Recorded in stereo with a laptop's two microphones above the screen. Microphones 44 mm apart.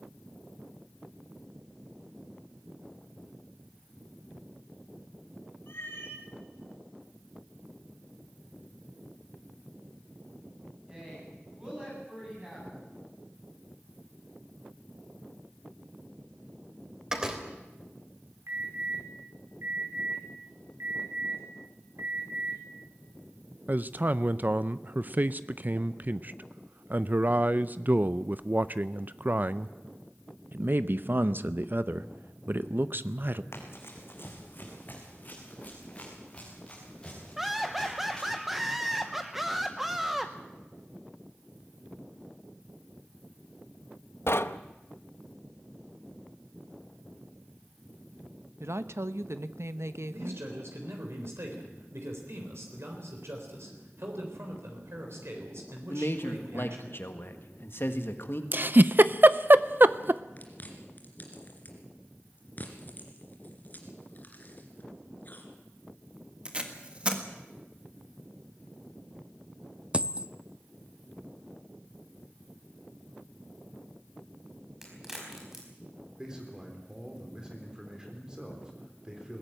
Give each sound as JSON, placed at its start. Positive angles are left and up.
{"t": 5.7, "sound": "a cat meowing", "side_deg": 60, "distance_m": 4.5}
{"t": 10.9, "sound": "a woman speaking", "side_deg": -20, "distance_m": 9.0}
{"t": 17.1, "sound": "a door slam", "side_deg": -15, "distance_m": 3.5}
{"t": 18.5, "sound": "an alarm", "side_deg": -75, "distance_m": 5.0}
{"t": 23.7, "sound": "a man speaking", "side_deg": -40, "distance_m": 0.5}
{"t": 30.5, "sound": "a man speaking", "side_deg": -50, "distance_m": 0.7}
{"t": 33.5, "sound": "running footsteps", "side_deg": 65, "distance_m": 3.5}
{"t": 37.4, "sound": "laughter", "side_deg": -5, "distance_m": 0.8}
{"t": 44.3, "sound": "knocking", "side_deg": 60, "distance_m": 0.6}
{"t": 48.6, "sound": "a woman speaking", "side_deg": -80, "distance_m": 0.8}
{"t": 50.1, "sound": "a man speaking", "side_deg": -70, "distance_m": 3.5}
{"t": 55.9, "sound": "a man speaking", "side_deg": 60, "distance_m": 1.7}
{"t": 58.5, "sound": "a giggle", "side_deg": -45, "distance_m": 0.5}
{"t": 60.4, "sound": "chewing", "side_deg": 40, "distance_m": 2.5}
{"t": 66.5, "sound": "tape being pulled", "side_deg": -25, "distance_m": 1.5}
{"t": 69.9, "sound": "a dropped coin", "side_deg": -30, "distance_m": 0.6}
{"t": 74.8, "sound": "a crack", "side_deg": -10, "distance_m": 4.5}
{"t": 76.2, "sound": "a man speaking", "side_deg": -15, "distance_m": 3.5}